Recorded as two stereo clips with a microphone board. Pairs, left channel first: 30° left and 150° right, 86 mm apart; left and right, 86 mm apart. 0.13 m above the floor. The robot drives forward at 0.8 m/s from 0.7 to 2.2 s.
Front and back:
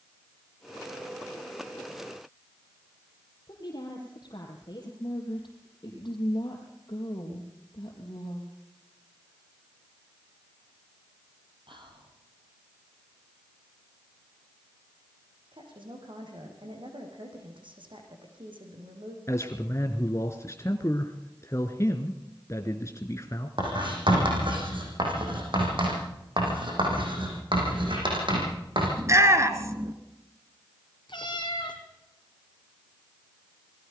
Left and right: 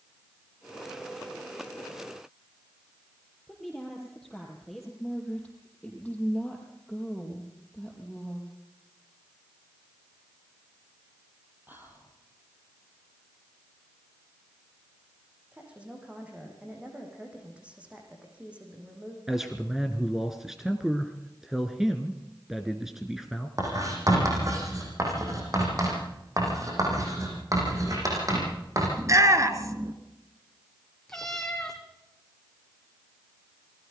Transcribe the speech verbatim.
Put me down as a subscriber, please. Margaret, it did not go that well. Ketch was no conjurer, and it never occurred to him to suspect that the keys had been removed. As for the man who lost his temper, tell him that it is to be found. Ass!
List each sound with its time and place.
3.5 s a woman speaking: straight ahead, 3.5 m
5.0 s a woman speaking: straight ahead, 4 m
11.7 s whispering: 155° right, 5 m
15.5 s a woman speaking: 165° right, 6.5 m
19.3 s a man speaking: 5° right, 1.6 m
23.6 s writing: 140° right, 7.5 m
29.0 s a shout: 115° right, 2.0 m
31.1 s a cat meowing: 5° left, 3 m